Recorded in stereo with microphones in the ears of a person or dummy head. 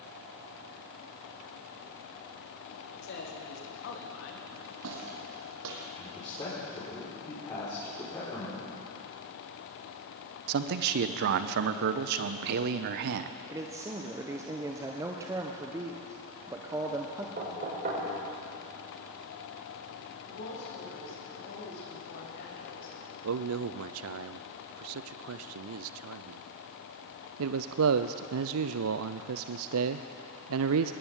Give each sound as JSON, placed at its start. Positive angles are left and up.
{"t": 3.0, "sound": "a man speaking", "side_deg": 55, "distance_m": 4.0}
{"t": 4.5, "sound": "footsteps", "side_deg": -60, "distance_m": 3.5}
{"t": 6.0, "sound": "a man speaking", "side_deg": 30, "distance_m": 6.0}
{"t": 10.5, "sound": "a man speaking", "side_deg": -50, "distance_m": 0.9}
{"t": 13.5, "sound": "a man speaking", "side_deg": -15, "distance_m": 1.4}
{"t": 17.4, "sound": "knocking", "side_deg": -40, "distance_m": 7.0}
{"t": 20.2, "sound": "a woman speaking", "side_deg": 55, "distance_m": 7.5}
{"t": 23.2, "sound": "a man speaking", "side_deg": -75, "distance_m": 0.7}
{"t": 27.4, "sound": "a man speaking", "side_deg": -75, "distance_m": 0.7}